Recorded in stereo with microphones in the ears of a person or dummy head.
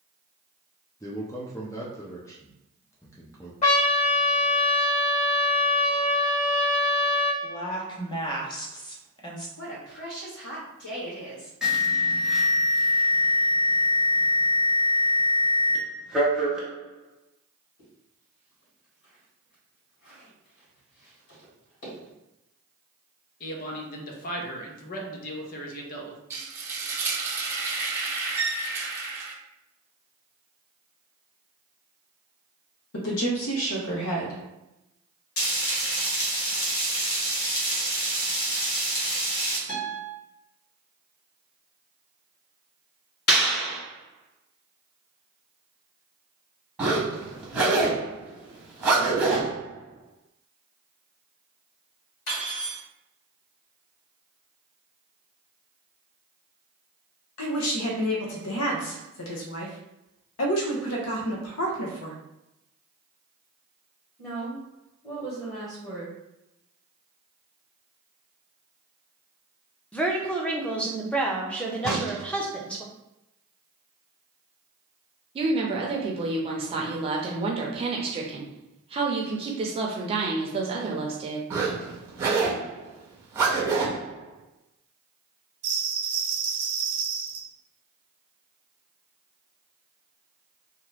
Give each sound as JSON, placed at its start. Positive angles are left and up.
{"t": 1.0, "sound": "a man speaking", "side_deg": 15, "distance_m": 0.5}
{"t": 3.6, "sound": "a trumpet", "side_deg": 40, "distance_m": 1.3}
{"t": 7.4, "sound": "a woman speaking", "side_deg": 25, "distance_m": 0.8}
{"t": 9.6, "sound": "a woman speaking", "side_deg": 70, "distance_m": 1.2}
{"t": 11.6, "sound": "an alarm", "side_deg": 0, "distance_m": 0.7}
{"t": 17.8, "sound": "a zipper", "side_deg": 65, "distance_m": 1.8}
{"t": 23.4, "sound": "a man speaking", "side_deg": 45, "distance_m": 0.7}
{"t": 26.3, "sound": "frying", "side_deg": -15, "distance_m": 0.7}
{"t": 28.4, "sound": "a squeak", "side_deg": 55, "distance_m": 1.5}
{"t": 32.9, "sound": "a woman speaking", "side_deg": 85, "distance_m": 1.0}
{"t": 35.4, "sound": "frying", "side_deg": 60, "distance_m": 1.0}
{"t": 39.7, "sound": "a guitar", "side_deg": 80, "distance_m": 1.9}
{"t": 43.3, "sound": "a clap", "side_deg": 55, "distance_m": 1.1}
{"t": 46.8, "sound": "a zipper", "side_deg": -5, "distance_m": 0.9}
{"t": 52.3, "sound": "cutlery clinking", "side_deg": 70, "distance_m": 1.6}
{"t": 57.4, "sound": "a woman speaking", "side_deg": 85, "distance_m": 0.7}
{"t": 64.2, "sound": "a woman speaking", "side_deg": 20, "distance_m": 0.9}
{"t": 69.9, "sound": "a woman speaking", "side_deg": 10, "distance_m": 0.6}
{"t": 71.8, "sound": "a crack", "side_deg": 80, "distance_m": 1.7}
{"t": 75.3, "sound": "a woman speaking", "side_deg": -30, "distance_m": 0.6}
{"t": 81.5, "sound": "a zipper", "side_deg": -15, "distance_m": 0.7}
{"t": 85.6, "sound": "a bell", "side_deg": -45, "distance_m": 1.2}